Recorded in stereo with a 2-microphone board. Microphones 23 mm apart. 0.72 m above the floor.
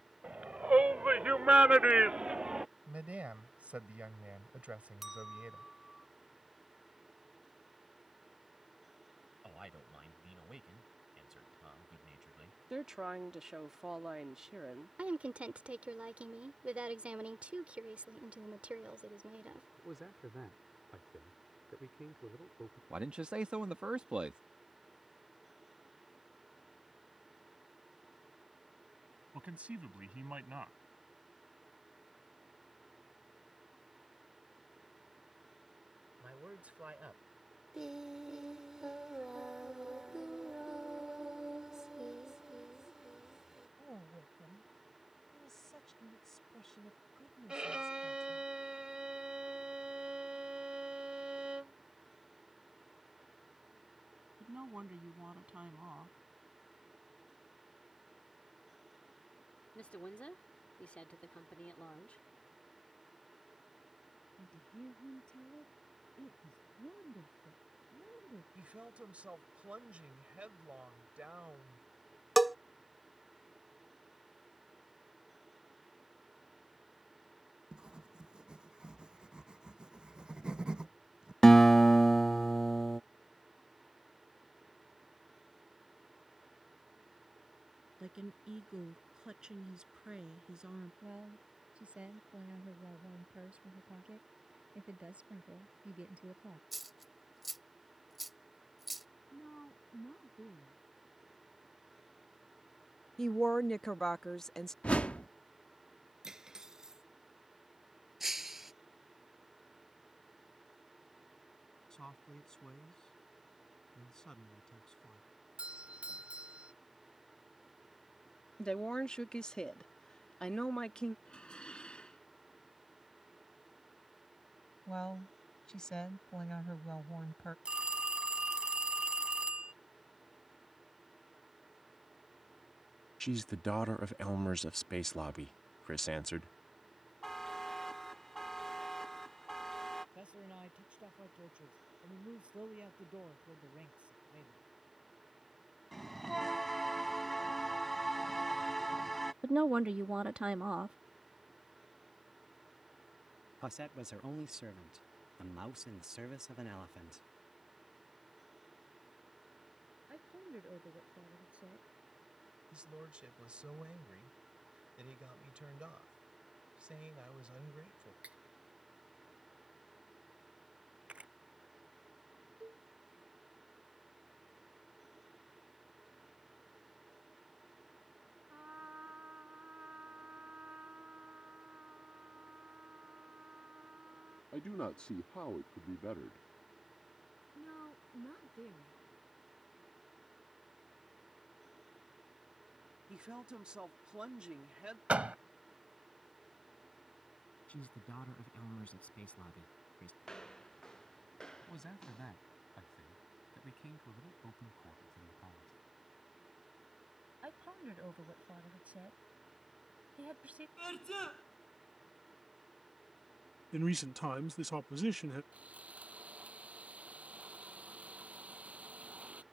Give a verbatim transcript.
Hold the humanities! Madame, said the young man, addressing Zobeida. Oh, I don't mind being awakened, answered Tom good-naturedly. They're trying to show Fraulein Shirin. I am content to take your liking me, without examining too curiously into the materials it is made of. It was after that, I think, that we came to a little open... Why didn't you say so in the first place? Well, conceivably, he might not. My words fly up. Oh, Wickham, there is such an expression of goodness in this countenance. But no wonder you want a time off. Mister Windsor, he said to the company at large. And to hear him tell it, it was wonderful, wonderful. He felt himself plunging headlong down. Like an eagle clutching his prey, his arm. Well, she said, pulling out her well-worn purse from her pocket, if it does sprinkle, you get into a pot. No, not good. He wore knickerbockers and... St- Softly it sways, and suddenly takes flight. De Warren shook his head. I know my king... Well, she said, pulling out her well-worn purse. She's the daughter of Elmers of Space Lobby, Chris answered. Professor and I touched off our torches, and we moved slowly out the door toward the ranks of women. But no wonder you want a time off. Cosette was her only servant, a mouse in the service of an elephant. I pondered over what Father had said. His lordship was so angry that he got me turned off, saying I was ungrateful. I do not see how it could be bettered. No, not very. He felt himself plunging head... She's the daughter of Elmers of Space Lobby. It was after that, I think, that we came to a little open court within the palace. I pondered over what Father had said. He had perceived... In recent times, this opposition had...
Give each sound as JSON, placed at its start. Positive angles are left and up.
{"t": 0.2, "sound": "a shout", "side_deg": -70}
{"t": 2.9, "sound": "a man speaking", "side_deg": -75}
{"t": 5.0, "sound": "a clink", "side_deg": -10}
{"t": 9.4, "sound": "a man speaking", "side_deg": -20}
{"t": 12.7, "sound": "a woman speaking", "side_deg": -20}
{"t": 15.0, "sound": "a woman speaking", "side_deg": -65}
{"t": 19.8, "sound": "a man speaking", "side_deg": -5}
{"t": 22.9, "sound": "a man speaking", "side_deg": -45}
{"t": 29.3, "sound": "a man speaking", "side_deg": -70}
{"t": 36.2, "sound": "a man speaking", "side_deg": -75}
{"t": 37.7, "sound": "singing", "side_deg": -25}
{"t": 43.8, "sound": "a woman speaking", "side_deg": 10}
{"t": 47.5, "sound": "a violin", "side_deg": -40}
{"t": 54.4, "sound": "a woman speaking", "side_deg": -60}
{"t": 59.8, "sound": "a woman speaking", "side_deg": 70}
{"t": 64.4, "sound": "a woman speaking", "side_deg": 40}
{"t": 68.5, "sound": "a woman speaking", "side_deg": -65}
{"t": 72.4, "sound": "a bell", "side_deg": 0}
{"t": 77.7, "sound": "writing", "side_deg": -35}
{"t": 81.4, "sound": "a guitar", "side_deg": 25}
{"t": 88.0, "sound": "a woman speaking", "side_deg": -35}
{"t": 91.0, "sound": "a woman speaking", "side_deg": -60}
{"t": 96.7, "sound": "a dropped coin", "side_deg": -5}
{"t": 99.3, "sound": "a woman speaking", "side_deg": 35}
{"t": 103.2, "sound": "a woman speaking", "side_deg": 25}
{"t": 104.8, "sound": "a whoosh", "side_deg": 65}
{"t": 106.2, "sound": "cutlery clinking", "side_deg": -25}
{"t": 108.2, "sound": "breaking glass", "side_deg": -15}
{"t": 111.9, "sound": "a man speaking", "side_deg": 25}
{"t": 115.6, "sound": "a doorbell", "side_deg": -60}
{"t": 118.6, "sound": "a woman speaking", "side_deg": 35}
{"t": 121.2, "sound": "dishes clattering", "side_deg": 40}
{"t": 124.9, "sound": "a woman speaking", "side_deg": 30}
{"t": 127.7, "sound": "a phone ringing", "side_deg": -40}
{"t": 133.2, "sound": "a man speaking", "side_deg": 15}
{"t": 137.2, "sound": "a buzzer", "side_deg": 20}
{"t": 140.2, "sound": "a man speaking", "side_deg": -55}
{"t": 145.9, "sound": "a bell", "side_deg": 5}
{"t": 149.4, "sound": "a woman speaking", "side_deg": -45}
{"t": 153.6, "sound": "a man speaking", "side_deg": -20}
{"t": 160.1, "sound": "a woman speaking", "side_deg": -60}
{"t": 162.7, "sound": "a man speaking", "side_deg": -50}
{"t": 168.2, "sound": "cutlery clinking", "side_deg": -65}
{"t": 171.1, "sound": "a camera shutter", "side_deg": -60}
{"t": 172.6, "sound": "a cowbell", "side_deg": -55}
{"t": 178.5, "sound": "a trumpet", "side_deg": -85}
{"t": 184.5, "sound": "a man speaking", "side_deg": 50}
{"t": 187.6, "sound": "a woman speaking", "side_deg": 30}
{"t": 193.1, "sound": "a woman speaking", "side_deg": -40}
{"t": 195.1, "sound": "a door slam", "side_deg": -65}
{"t": 197.7, "sound": "a man speaking", "side_deg": 65}
{"t": 200.2, "sound": "footsteps", "side_deg": 30}
{"t": 201.6, "sound": "a man speaking", "side_deg": 15}
{"t": 207.4, "sound": "a woman speaking", "side_deg": -75}
{"t": 210.8, "sound": "a scream", "side_deg": 25}
{"t": 213.7, "sound": "a man speaking", "side_deg": -5}
{"t": 215.5, "sound": "sawing", "side_deg": -85}